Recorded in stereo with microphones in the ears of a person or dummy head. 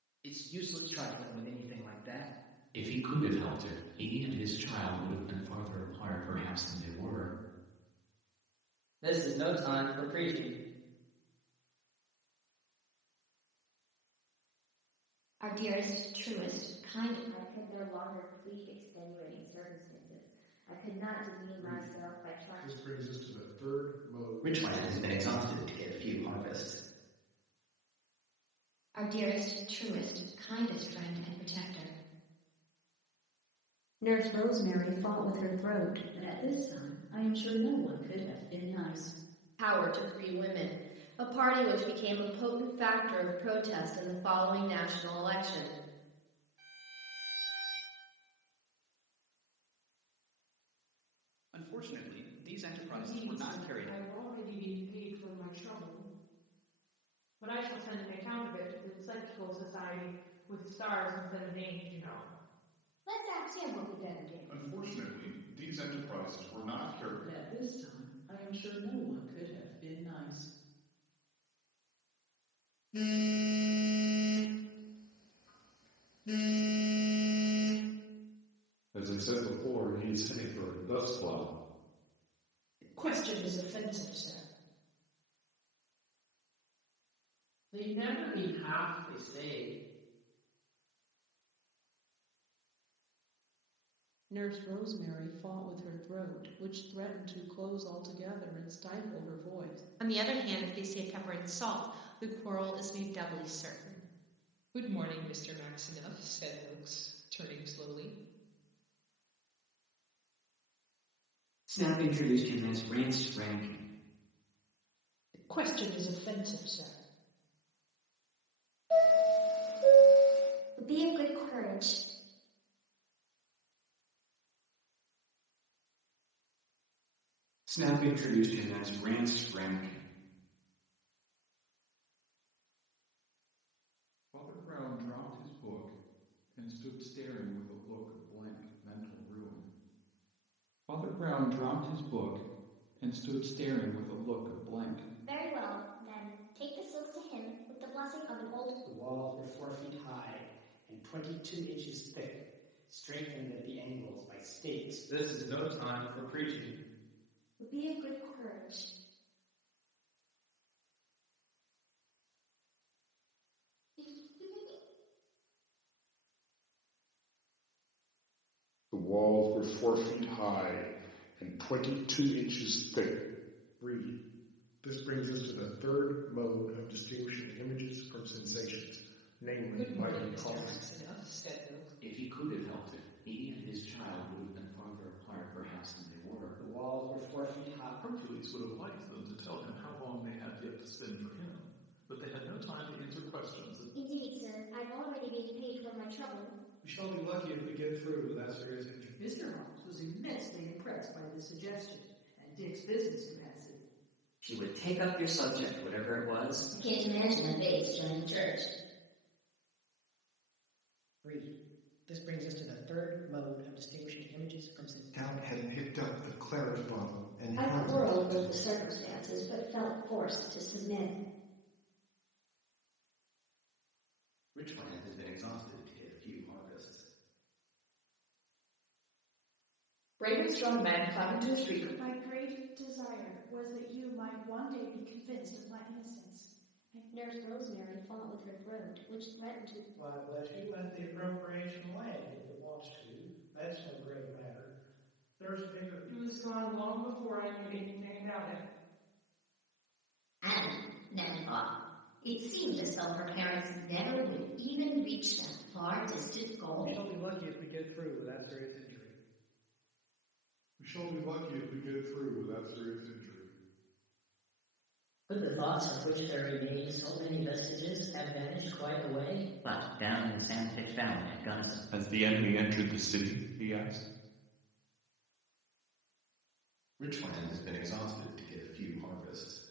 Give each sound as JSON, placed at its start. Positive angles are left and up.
{"t": 0.2, "sound": "a man speaking", "side_deg": 5, "distance_m": 0.6}
{"t": 2.7, "sound": "a man speaking", "side_deg": -40, "distance_m": 1.1}
{"t": 9.0, "sound": "a man speaking", "side_deg": -25, "distance_m": 1.1}
{"t": 15.4, "sound": "a woman speaking", "side_deg": -10, "distance_m": 1.1}
{"t": 17.3, "sound": "a woman speaking", "side_deg": 80, "distance_m": 0.9}
{"t": 21.6, "sound": "a man speaking", "side_deg": 0, "distance_m": 1.6}
{"t": 24.4, "sound": "a man speaking", "side_deg": -65, "distance_m": 1.1}
{"t": 28.9, "sound": "a woman speaking", "side_deg": 5, "distance_m": 1.7}
{"t": 34.0, "sound": "a woman speaking", "side_deg": 60, "distance_m": 0.6}
{"t": 36.1, "sound": "a woman speaking", "side_deg": 75, "distance_m": 1.9}
{"t": 39.6, "sound": "a woman speaking", "side_deg": -70, "distance_m": 0.8}
{"t": 46.6, "sound": "a violin", "side_deg": -10, "distance_m": 1.7}
{"t": 51.5, "sound": "a man speaking", "side_deg": -75, "distance_m": 0.7}
{"t": 52.9, "sound": "a woman speaking", "side_deg": 80, "distance_m": 0.7}
{"t": 57.4, "sound": "a woman speaking", "side_deg": 45, "distance_m": 0.7}
{"t": 63.1, "sound": "a woman speaking", "side_deg": 30, "distance_m": 1.0}
{"t": 64.5, "sound": "a man speaking", "side_deg": -15, "distance_m": 1.5}
{"t": 67.2, "sound": "a woman speaking", "side_deg": 5, "distance_m": 1.6}
{"t": 72.9, "sound": "a phone buzzing", "side_deg": 45, "distance_m": 0.5}
{"t": 78.9, "sound": "a man speaking", "side_deg": 35, "distance_m": 0.6}
{"t": 82.8, "sound": "a woman speaking", "side_deg": 0, "distance_m": 1.4}
{"t": 87.7, "sound": "a woman speaking", "side_deg": 25, "distance_m": 2.0}
{"t": 94.3, "sound": "a woman speaking", "side_deg": -30, "distance_m": 0.6}
{"t": 100.0, "sound": "a woman speaking", "side_deg": -10, "distance_m": 0.5}
{"t": 104.7, "sound": "a woman speaking", "side_deg": -30, "distance_m": 0.7}
{"t": 111.7, "sound": "a man speaking", "side_deg": 70, "distance_m": 1.8}
{"t": 115.3, "sound": "a woman speaking", "side_deg": 30, "distance_m": 0.6}
{"t": 118.9, "sound": "a chime", "side_deg": 5, "distance_m": 1.1}
{"t": 120.8, "sound": "a woman speaking", "side_deg": -70, "distance_m": 1.0}
{"t": 127.7, "sound": "a man speaking", "side_deg": -65, "distance_m": 1.0}
{"t": 134.3, "sound": "a man speaking", "side_deg": 55, "distance_m": 0.8}
{"t": 140.9, "sound": "a man speaking", "side_deg": -45, "distance_m": 0.7}
{"t": 145.2, "sound": "a woman speaking", "side_deg": -25, "distance_m": 0.9}
{"t": 148.8, "sound": "a man speaking", "side_deg": -20, "distance_m": 1.8}
{"t": 155.1, "sound": "a man speaking", "side_deg": 60, "distance_m": 1.0}
{"t": 157.6, "sound": "a woman speaking", "side_deg": 85, "distance_m": 1.9}
{"t": 164.0, "sound": "a giggle", "side_deg": 40, "distance_m": 1.8}
{"t": 168.9, "sound": "a man speaking", "side_deg": 25, "distance_m": 0.5}
{"t": 173.8, "sound": "a man speaking", "side_deg": 50, "distance_m": 0.5}
{"t": 179.8, "sound": "a woman speaking", "side_deg": 20, "distance_m": 1.2}
{"t": 182.0, "sound": "a man speaking", "side_deg": 60, "distance_m": 1.4}
{"t": 186.6, "sound": "a man speaking", "side_deg": -35, "distance_m": 1.1}
{"t": 188.0, "sound": "a man speaking", "side_deg": 25, "distance_m": 0.8}
{"t": 193.9, "sound": "a woman speaking", "side_deg": 55, "distance_m": 2.0}
{"t": 196.8, "sound": "a man speaking", "side_deg": -65, "distance_m": 1.2}
{"t": 199.2, "sound": "a woman speaking", "side_deg": 65, "distance_m": 1.0}
{"t": 204.4, "sound": "a man speaking", "side_deg": 50, "distance_m": 1.9}
{"t": 206.7, "sound": "a woman speaking", "side_deg": 75, "distance_m": 1.1}
{"t": 211.2, "sound": "a man speaking", "side_deg": -70, "distance_m": 0.6}
{"t": 215.1, "sound": "a man speaking", "side_deg": 65, "distance_m": 0.6}
{"t": 217.6, "sound": "a woman speaking", "side_deg": 35, "distance_m": 1.7}
{"t": 224.6, "sound": "a man speaking", "side_deg": 85, "distance_m": 2.0}
{"t": 230.2, "sound": "a woman speaking", "side_deg": 45, "distance_m": 1.5}
{"t": 232.0, "sound": "a woman speaking", "side_deg": -75, "distance_m": 0.8}
{"t": 237.1, "sound": "a woman speaking", "side_deg": 30, "distance_m": 0.7}
{"t": 240.0, "sound": "a man speaking", "side_deg": 70, "distance_m": 1.8}
{"t": 246.1, "sound": "a woman speaking", "side_deg": 75, "distance_m": 2.0}
{"t": 250.4, "sound": "a woman speaking", "side_deg": 70, "distance_m": 1.4}
{"t": 256.8, "sound": "a man speaking", "side_deg": 5, "distance_m": 0.6}
{"t": 260.8, "sound": "a man speaking", "side_deg": -10, "distance_m": 0.9}
{"t": 265.3, "sound": "a man speaking", "side_deg": 25, "distance_m": 1.3}
{"t": 269.6, "sound": "a man speaking", "side_deg": 5, "distance_m": 0.7}
{"t": 271.9, "sound": "a man speaking", "side_deg": -35, "distance_m": 0.6}
{"t": 277.0, "sound": "a man speaking", "side_deg": -25, "distance_m": 1.6}